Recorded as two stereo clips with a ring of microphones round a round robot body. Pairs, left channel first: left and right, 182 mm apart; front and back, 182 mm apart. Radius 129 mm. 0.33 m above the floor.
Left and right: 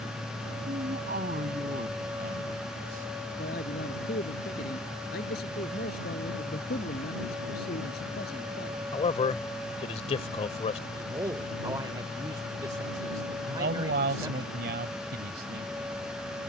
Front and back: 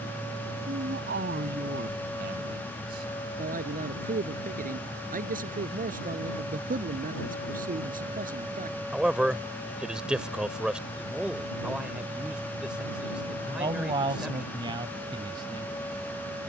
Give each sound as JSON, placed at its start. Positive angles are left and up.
{"t": 0.7, "sound": "a man speaking", "azimuth_deg": -140}
{"t": 3.4, "sound": "a man speaking", "azimuth_deg": 140}
{"t": 8.9, "sound": "a man speaking", "azimuth_deg": 100}
{"t": 11.0, "sound": "a man speaking", "azimuth_deg": -105}
{"t": 13.5, "sound": "a man speaking", "azimuth_deg": -115}